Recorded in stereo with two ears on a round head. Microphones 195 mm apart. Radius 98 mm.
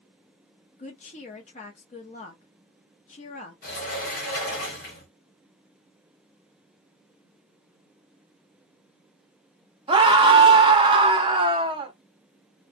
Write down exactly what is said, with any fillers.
Good cheer attracts good luck. Cheer up.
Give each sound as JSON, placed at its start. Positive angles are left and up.
{"t": 0.8, "sound": "a woman speaking", "side_deg": 35, "distance_m": 0.6}
{"t": 3.6, "sound": "a sliding door", "side_deg": 40, "distance_m": 1.2}
{"t": 9.9, "sound": "a scream", "side_deg": -25, "distance_m": 0.7}